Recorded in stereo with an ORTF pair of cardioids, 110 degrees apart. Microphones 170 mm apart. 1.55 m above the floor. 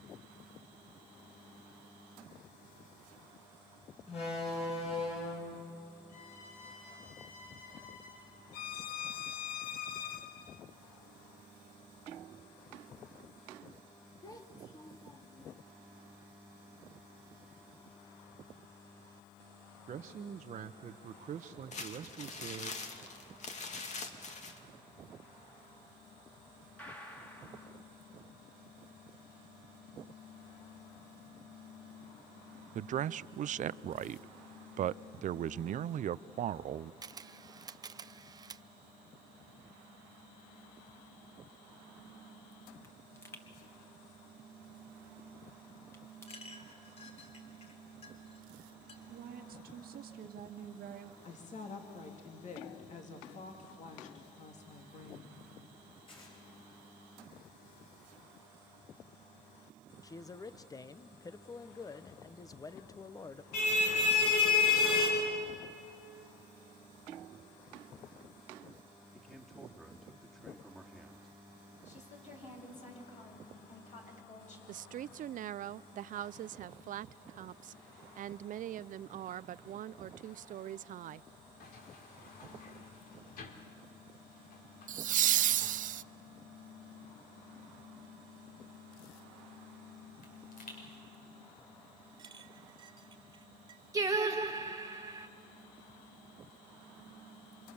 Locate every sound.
4.1 s a door slam: 35° left, 8 m
6.1 s a violin: 50° left, 10 m
8.5 s a violin: 65° left, 1.4 m
14.2 s a child speaking: 20° left, 2 m
19.9 s a man speaking: 45° right, 1.0 m
21.7 s crumpling: 45° left, 2.5 m
26.8 s a gunshot: 10° left, 2.5 m
32.8 s a man speaking: 50° right, 0.5 m
37.0 s a camera shutter: 25° right, 0.5 m
42.8 s a pop: 15° left, 2.5 m
46.3 s a clink: 40° left, 3.5 m
49.1 s a woman speaking: 60° right, 1.6 m
51.2 s a woman speaking: 45° left, 2.5 m
56.1 s tearing paper: 30° left, 9.5 m
60.0 s a man speaking: 20° left, 0.9 m
63.5 s a car horn: 70° left, 8 m
69.1 s a man speaking: straight ahead, 2.5 m
71.8 s a woman speaking: 45° left, 7 m
74.7 s a woman speaking: 50° right, 0.5 m
81.6 s a sliding door: 60° left, 2.5 m
84.9 s laughter: 50° right, 0.6 m
90.2 s a pop: 55° left, 7.5 m
92.2 s a clink: 25° right, 2 m
93.9 s singing: 20° right, 1.8 m